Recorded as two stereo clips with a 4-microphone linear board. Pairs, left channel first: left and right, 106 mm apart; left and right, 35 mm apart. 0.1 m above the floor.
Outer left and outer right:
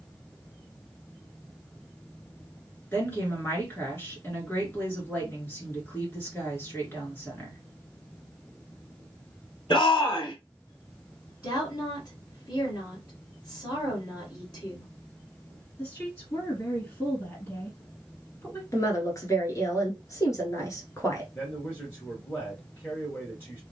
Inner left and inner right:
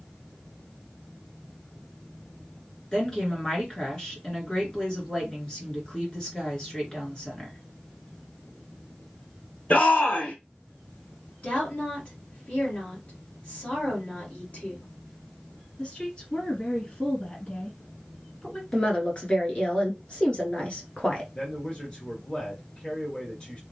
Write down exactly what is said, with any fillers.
Then came a mighty crash, and a great blaze of lightning seemed to cleave the sky straight down the center. Die! Doubt not, fear not, sorrow not, ye two. The streets were very full that day. But with the mother looks very ill and seems a nice, quiet. Then the wizards who were bled carry away the two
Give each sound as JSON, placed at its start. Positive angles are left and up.
{"t": 2.9, "sound": "a woman speaking", "side_deg": 20, "distance_m": 1.4}
{"t": 9.7, "sound": "a shout", "side_deg": 50, "distance_m": 2.0}
{"t": 11.4, "sound": "a woman speaking", "side_deg": 40, "distance_m": 2.0}
{"t": 15.8, "sound": "a woman speaking", "side_deg": 25, "distance_m": 2.5}
{"t": 18.7, "sound": "a woman speaking", "side_deg": 30, "distance_m": 1.2}
{"t": 21.4, "sound": "a man speaking", "side_deg": 20, "distance_m": 1.7}